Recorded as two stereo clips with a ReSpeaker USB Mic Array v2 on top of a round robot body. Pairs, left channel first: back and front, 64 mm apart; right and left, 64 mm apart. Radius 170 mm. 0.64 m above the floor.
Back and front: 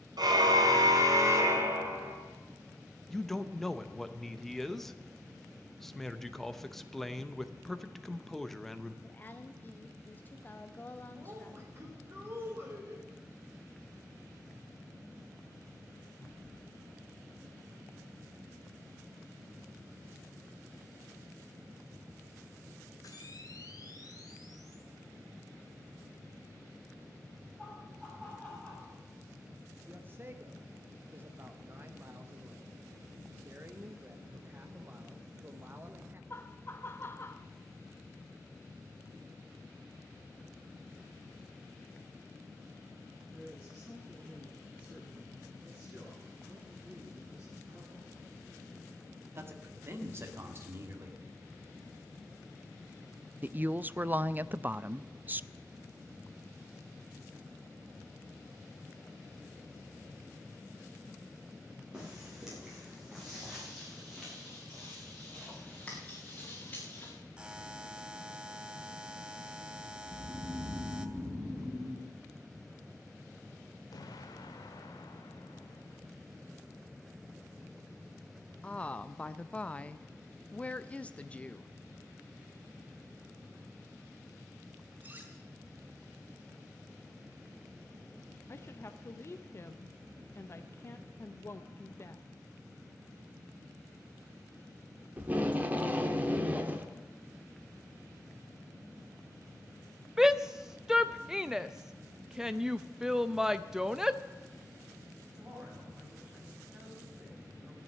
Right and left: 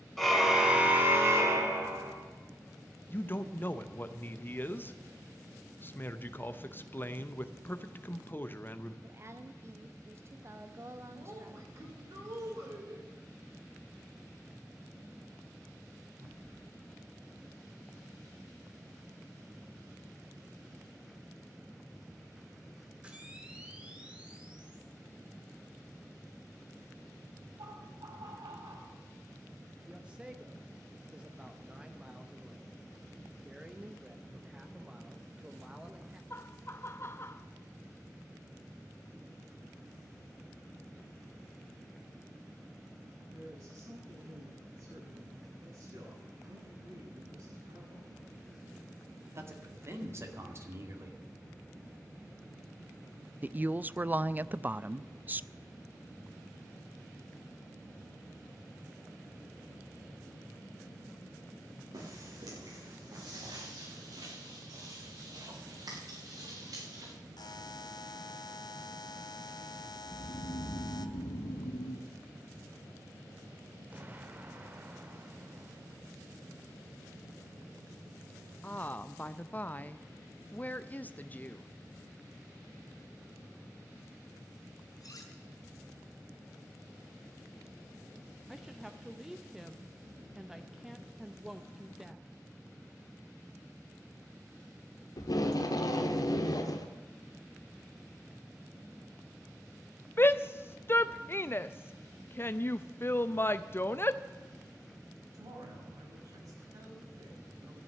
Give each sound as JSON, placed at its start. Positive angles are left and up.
{"t": 0.2, "sound": "a car horn", "azimuth_deg": 0, "distance_m": 2.5}
{"t": 3.1, "sound": "a man speaking", "azimuth_deg": -100, "distance_m": 1.1}
{"t": 9.0, "sound": "a woman speaking", "azimuth_deg": 125, "distance_m": 1.0}
{"t": 11.1, "sound": "a woman speaking", "azimuth_deg": 55, "distance_m": 3.5}
{"t": 16.2, "sound": "a thud", "azimuth_deg": 90, "distance_m": 8.5}
{"t": 23.0, "sound": "a camera shutter", "azimuth_deg": 165, "distance_m": 2.5}
{"t": 27.6, "sound": "laughter", "azimuth_deg": 95, "distance_m": 6.0}
{"t": 29.9, "sound": "a man speaking", "azimuth_deg": 25, "distance_m": 1.2}
{"t": 36.3, "sound": "laughter", "azimuth_deg": -135, "distance_m": 1.0}
{"t": 43.3, "sound": "a woman speaking", "azimuth_deg": 75, "distance_m": 8.5}
{"t": 49.4, "sound": "a man speaking", "azimuth_deg": 45, "distance_m": 2.0}
{"t": 53.4, "sound": "a woman speaking", "azimuth_deg": 45, "distance_m": 0.5}
{"t": 61.9, "sound": "footsteps", "azimuth_deg": 80, "distance_m": 7.5}
{"t": 67.4, "sound": "a buzzer", "azimuth_deg": -75, "distance_m": 0.7}
{"t": 70.1, "sound": "snoring", "azimuth_deg": -90, "distance_m": 2.0}
{"t": 73.9, "sound": "an explosion", "azimuth_deg": 155, "distance_m": 0.8}
{"t": 78.6, "sound": "a woman speaking", "azimuth_deg": -125, "distance_m": 0.6}
{"t": 85.0, "sound": "cutlery clinking", "azimuth_deg": -65, "distance_m": 4.0}
{"t": 88.5, "sound": "a woman speaking", "azimuth_deg": 175, "distance_m": 0.9}
{"t": 95.2, "sound": "tape being pulled", "azimuth_deg": -65, "distance_m": 1.2}
{"t": 100.2, "sound": "a shout", "azimuth_deg": -75, "distance_m": 0.7}
{"t": 105.3, "sound": "a man speaking", "azimuth_deg": 70, "distance_m": 6.5}